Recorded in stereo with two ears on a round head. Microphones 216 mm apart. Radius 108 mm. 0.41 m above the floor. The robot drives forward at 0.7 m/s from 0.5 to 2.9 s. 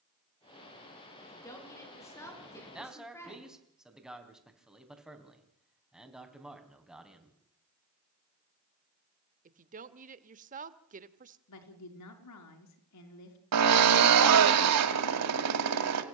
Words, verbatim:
Now, sir, please, said the guard respectfully but firmly, and Doctor Martineau got in. If you don't need it yourself, get it for... But he did not rise and lift...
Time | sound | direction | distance
1.2 | a woman speaking | 15° left (ahead or behind) | 6.5 m
2.7 | a man speaking | 5° right (ahead or behind) | 3.5 m
9.4 | a woman speaking | 30° right (ahead or behind) | 1.3 m
11.5 | a woman speaking | 75° left (ahead or behind) | 5 m
13.5 | a drill | 70° right (ahead or behind) | 2.5 m